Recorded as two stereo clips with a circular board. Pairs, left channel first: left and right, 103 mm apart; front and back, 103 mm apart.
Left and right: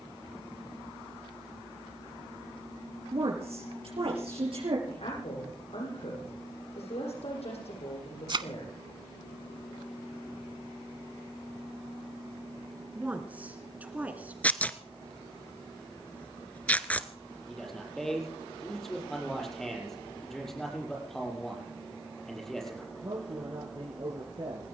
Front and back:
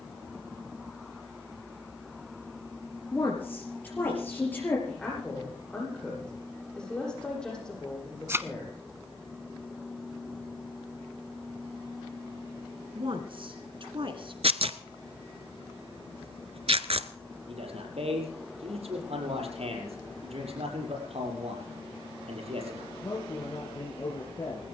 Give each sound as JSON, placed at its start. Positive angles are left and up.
{"t": 3.1, "sound": "a woman speaking", "azimuth_deg": -70, "distance_m": 4.5}
{"t": 4.9, "sound": "a woman speaking", "azimuth_deg": 85, "distance_m": 9.0}
{"t": 8.3, "sound": "a thud", "azimuth_deg": -120, "distance_m": 0.9}
{"t": 12.9, "sound": "a woman speaking", "azimuth_deg": -160, "distance_m": 2.0}
{"t": 14.4, "sound": "tearing paper", "azimuth_deg": 165, "distance_m": 0.9}
{"t": 17.5, "sound": "a man speaking", "azimuth_deg": 175, "distance_m": 6.5}
{"t": 22.9, "sound": "a man speaking", "azimuth_deg": -55, "distance_m": 4.0}